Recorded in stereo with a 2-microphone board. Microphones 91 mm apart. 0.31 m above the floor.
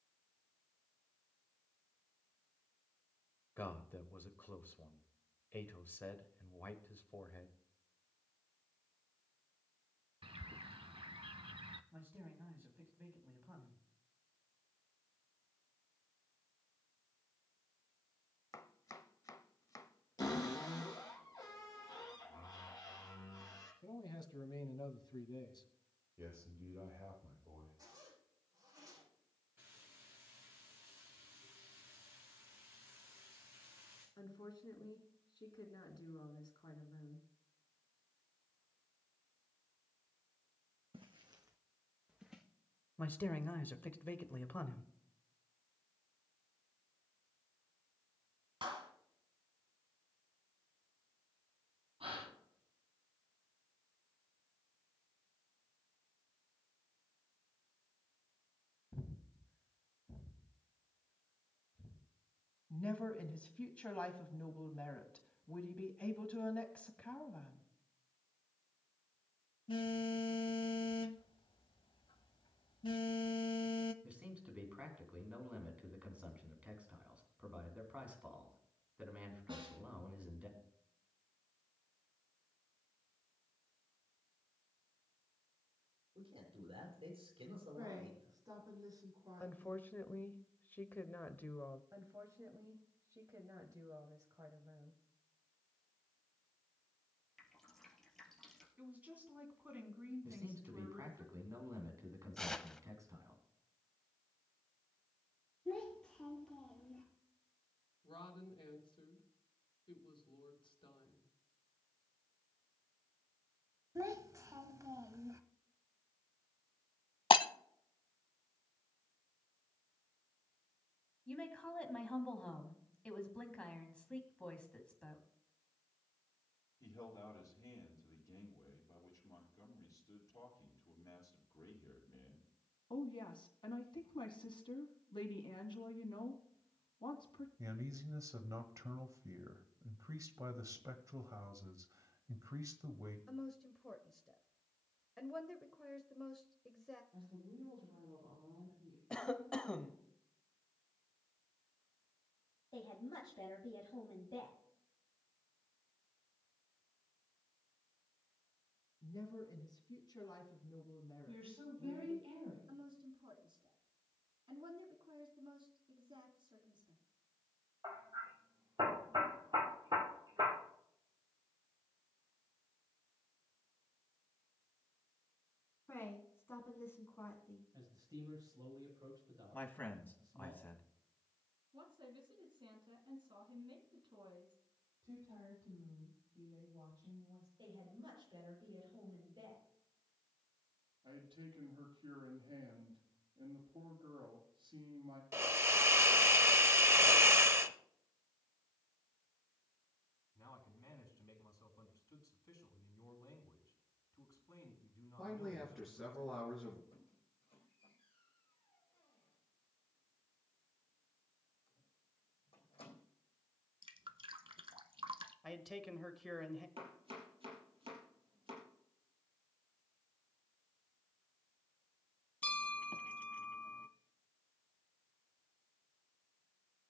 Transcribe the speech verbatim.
God, that was a close one, Ato said and wiped his forehead. My staring eyes are fixed vacantly upon him. It only has to remain another three days. Yes, indeed I have, my boy. Unfortunately, she could not do all this quite alone. My staring eyes are fixed vacantly upon him. Never in his future life of noble merit would he be able to annex a caravan. There seems to be practically no limit to the consumption of textiles, provided their price falls. The demand for dress alone is indefinite. We can't do that. It's skin us alive. Right. Stop and listen quietly. Unfortunately, she could not do all. Unfortunately, she could not do all this quite alone. It was just like putting green things. There seems to be practically no limit to the consumption of textiles. Rawdon answered, "It was Lord Stein." You may call it my humble home. It was Blinkiron's sleek voice that spoke. He held out his hand to the gangway by which Montgomery stood talking to a massive gray-haired man. "Oh, yes, and I think my sister, Lady Angela, you know, wants per-" The uneasiness of nocturnal fear, increased by the spectral houses, increased the weight. A most important step, and one that requires the most exact. As the wheels rattled on, the They had much better be at home in bed. Never in his future life of noble merit. You're so very airy. A most important step, and one that requires the most exact circumspect. Pray, stop and listen quietly. As the steamer slowly approached the dock. My friends, I said. Once I visited Santa and saw him make the toys. Too tired to move, he lay watching once. They had much better be at home in bed. I had taken her cure in hand, and the poor girl, seeing my... Now I can manage to make myself understood sufficiently in your language to explain that you do not... Finally, after several hours of... I had taken her cure in hand.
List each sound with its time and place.
3.6 s a man speaking: 20° left (ahead or behind), 1.0 m
10.2 s a bird: 80° right, 0.6 m
11.9 s a man speaking: 20° right (ahead or behind), 2.5 m
18.5 s chopping: 40° left (ahead or behind), 0.9 m
20.2 s a cupboard door: 40° left (ahead or behind), 4 m
23.8 s a man speaking: 50° left (ahead or behind), 1.9 m
26.2 s a man speaking: 30° right (ahead or behind), 7.5 m
27.8 s a zipper: 40° right (ahead or behind), 7.5 m
29.6 s frying: 25° right (ahead or behind), 5.5 m
34.2 s a woman speaking: 50° left (ahead or behind), 3 m
40.9 s footsteps: 70° right (ahead or behind), 1.4 m; by 42.4 s centre (ahead or behind), 1.8 m
43.0 s a man speaking: 20° left (ahead or behind), 0.9 m
48.6 s a clap: 65° right (ahead or behind), 1.8 m
52.0 s a gasp: 85° right, 6.5 m
58.9 s breathing: 10° left (ahead or behind), 1.0 m
62.7 s a woman speaking: 15° left (ahead or behind), 2 m
69.7 s a phone buzzing: 65° left (ahead or behind), 0.6 m
74.0 s a man speaking: 15° right (ahead or behind), 3 m
79.5 s a snare drum: 70° right (ahead or behind), 3.5 m
86.2 s a man speaking: 80° right, 6.5 m
87.8 s a woman speaking: 40° right (ahead or behind), 4.5 m
89.4 s a woman speaking: 20° left (ahead or behind), 0.9 m
91.9 s a woman speaking: 40° right (ahead or behind), 1.4 m
97.4 s dripping: 5° left (ahead or behind), 3 m
98.8 s a woman speaking: 20° right (ahead or behind), 3 m
100.2 s a man speaking: 35° right (ahead or behind), 3 m
102.4 s tearing paper: 5° left (ahead or behind), 0.8 m
105.7 s a child speaking: 5° left (ahead or behind), 5.5 m
108.0 s a woman speaking: 60° left (ahead or behind), 3.5 m
114.0 s a child speaking: 35° right (ahead or behind), 1.0 m
117.3 s breaking glass: 65° left (ahead or behind), 0.6 m
121.3 s a woman speaking: 10° left (ahead or behind), 2.5 m
126.8 s a man speaking: 35° left (ahead or behind), 5.5 m
132.9 s a woman speaking: 60° left (ahead or behind), 2.5 m
137.6 s a man speaking: 35° right (ahead or behind), 1.5 m
143.3 s a woman speaking: 5° left (ahead or behind), 0.9 m
147.1 s a woman speaking: 65° right (ahead or behind), 7 m
149.1 s a cough: 10° left (ahead or behind), 1.0 m
152.7 s a woman speaking: 45° left (ahead or behind), 2.5 m
159.0 s a woman speaking: 45° left (ahead or behind), 5.5 m
161.3 s a woman speaking: 80° right, 8 m
162.7 s a woman speaking: 65° right (ahead or behind), 3 m
167.8 s hammering: 50° right (ahead or behind), 4 m
175.9 s a woman speaking: 25° left (ahead or behind), 2.5 m
177.7 s a man speaking: 45° right (ahead or behind), 8.5 m
179.5 s a man speaking: 20° left (ahead or behind), 2 m
181.7 s a woman speaking: 60° right (ahead or behind), 3 m
185.0 s a woman speaking: 55° right (ahead or behind), 8 m
187.6 s a woman speaking: 55° right (ahead or behind), 7.5 m
191.0 s a man speaking: 75° right (ahead or behind), 4 m
195.3 s a hiss: 30° right (ahead or behind), 0.7 m
200.3 s a man speaking: 30° left (ahead or behind), 3.5 m
205.2 s a man speaking: centre (ahead or behind), 3 m
206.9 s a squeak: 90° left, 3 m
213.8 s dripping: 85° right, 0.7 m
215.4 s a man speaking: centre (ahead or behind), 1.3 m
216.8 s chopping: 85° right, 4 m
222.4 s a bell: 15° left (ahead or behind), 0.8 m